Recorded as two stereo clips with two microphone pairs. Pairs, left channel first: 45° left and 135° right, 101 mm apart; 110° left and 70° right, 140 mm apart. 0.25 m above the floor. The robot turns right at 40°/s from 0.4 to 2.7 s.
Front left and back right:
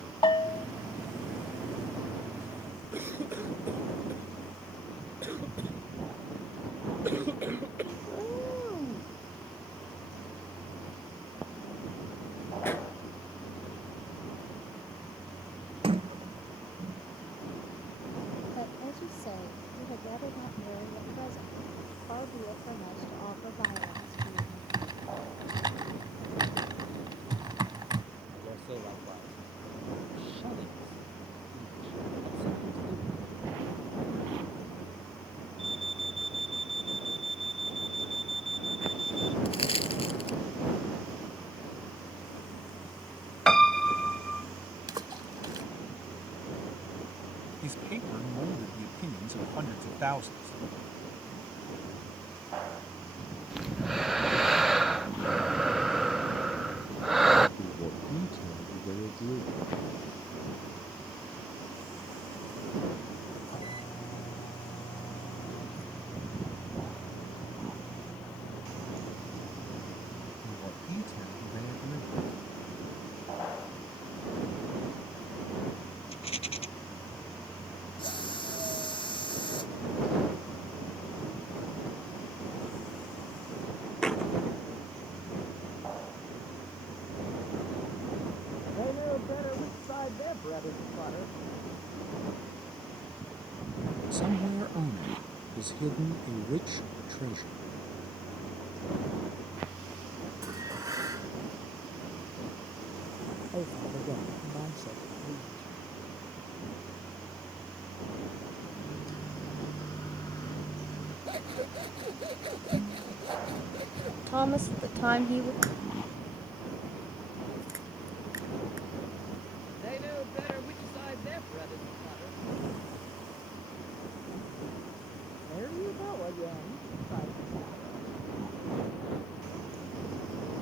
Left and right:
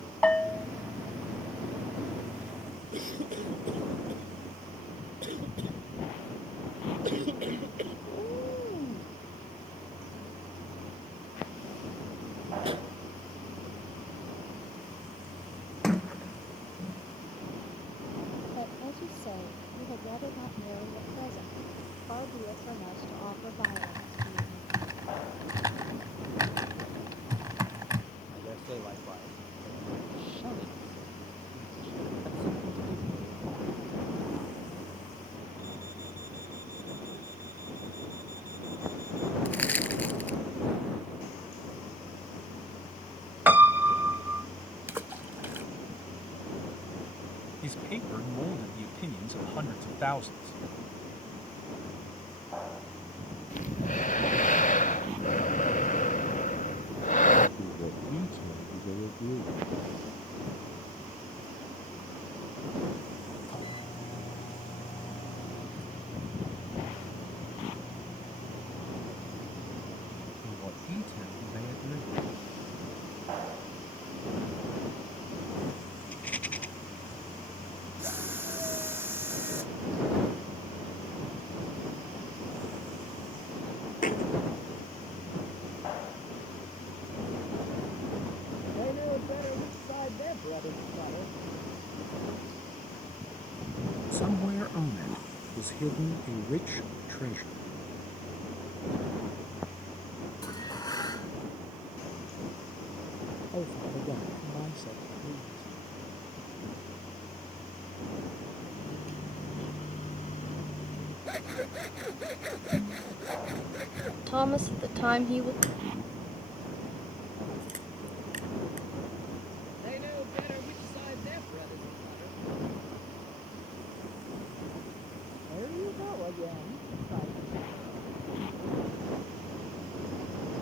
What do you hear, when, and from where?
0.2 s a bell: 30° left; by 0.7 s 45° left
2.9 s a cough: 70° right
8.1 s a cat meowing: 125° left
12.6 s a pop: 20° right
15.8 s a sliding door: 160° right
18.6 s a woman speaking: 65° left
23.6 s typing on a keyboard: 120° right
28.3 s a man speaking: 150° right
35.6 s an alarm: 45° right
39.5 s crushing: 35° left
43.5 s a piano: 20° right
44.9 s a splash: 135° right
47.6 s a man speaking: straight behind
53.5 s breathing: 135° left
57.6 s a man speaking: 95° left
63.5 s a microwave: 60° left
70.4 s a man speaking: 45° left
76.1 s a rattle: 35° left
78.0 s a drill: 5° left
84.0 s a thud: 130° left
88.8 s a woman speaking: 85° left
94.1 s a woman speaking: 175° right
100.4 s dishes clattering: 170° left
103.5 s a man speaking: 170° left
108.7 s a microwave: 90° left
111.3 s scissors: 160° right
114.3 s a woman speaking: 130° right
115.6 s a crack: 85° right
119.8 s a woman speaking: 60° right
125.5 s a woman speaking: 10° right